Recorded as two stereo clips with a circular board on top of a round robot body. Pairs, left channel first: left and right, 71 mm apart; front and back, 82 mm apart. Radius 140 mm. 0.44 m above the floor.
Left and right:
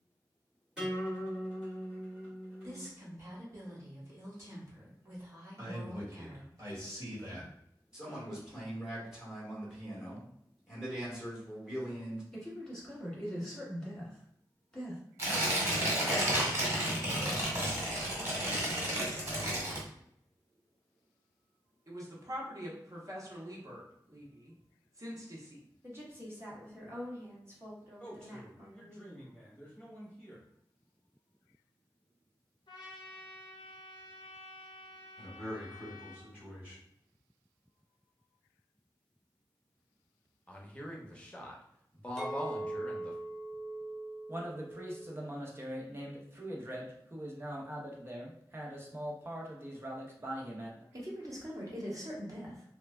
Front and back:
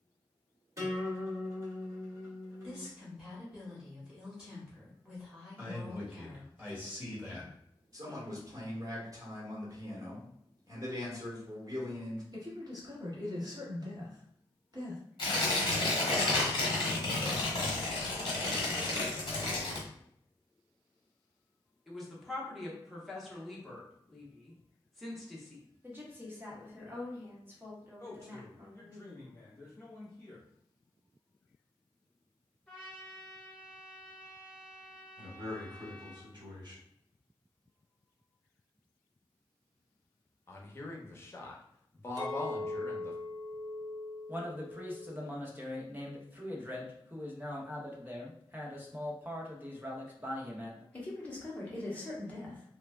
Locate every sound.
0.8 s a guitar: 160° right, 1.6 m
2.6 s a woman speaking: 105° right, 1.6 m
5.6 s a man speaking: 115° right, 1.7 m
7.9 s a man speaking: 170° right, 1.4 m
12.3 s a woman speaking: 170° left, 1.7 m
15.2 s tearing paper: 30° right, 1.1 m
21.9 s a woman speaking: 90° right, 1.0 m
25.8 s a woman speaking: 125° right, 1.2 m
28.0 s a man speaking: 15° left, 1.2 m
32.7 s a trumpet: 80° left, 0.7 m
35.2 s a man speaking: 165° right, 1.3 m
40.5 s a man speaking: 30° left, 0.8 m
42.2 s a clink: 175° left, 0.9 m
44.3 s a man speaking: 125° right, 0.8 m
50.9 s a woman speaking: 70° right, 1.1 m